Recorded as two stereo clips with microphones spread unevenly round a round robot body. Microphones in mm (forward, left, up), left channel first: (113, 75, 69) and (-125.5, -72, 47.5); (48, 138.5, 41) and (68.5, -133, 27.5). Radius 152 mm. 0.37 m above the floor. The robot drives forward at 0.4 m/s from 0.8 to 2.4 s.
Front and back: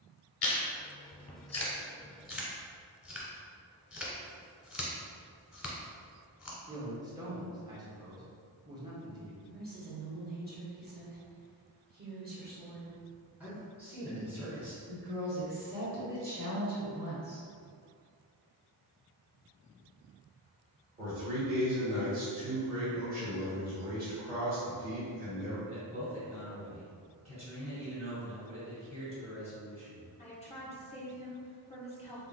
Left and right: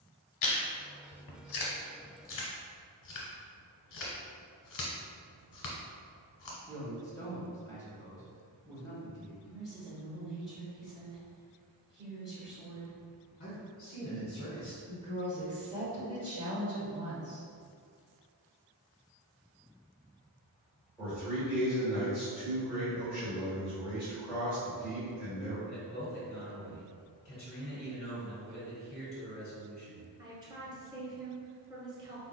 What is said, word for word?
Rolling stones, I suppose, was nothing to you. Yours is a noble nature, he said. Here is your sword. I've seen it in a circus. The girls accepted the challenge at once. For three days and nights, two great ocean leopards raced across the deep and narrow. But both had gone away. Katerina Ivanovna would have adhered to her resolution. I have tried to save him from his Kalpuna.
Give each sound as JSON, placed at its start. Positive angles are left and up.
{"t": 0.4, "sound": "chewing", "azimuth_deg": 80, "distance_m": 0.8}
{"t": 6.7, "sound": "a man speaking", "azimuth_deg": 165, "distance_m": 0.9}
{"t": 9.4, "sound": "a woman speaking", "azimuth_deg": -170, "distance_m": 1.4}
{"t": 13.4, "sound": "a man speaking", "azimuth_deg": 135, "distance_m": 1.4}
{"t": 14.9, "sound": "a woman speaking", "azimuth_deg": -135, "distance_m": 1.6}
{"t": 21.0, "sound": "a man speaking", "azimuth_deg": -165, "distance_m": 1.3}
{"t": 25.7, "sound": "a man speaking", "azimuth_deg": 160, "distance_m": 1.5}
{"t": 30.2, "sound": "a woman speaking", "azimuth_deg": -25, "distance_m": 1.1}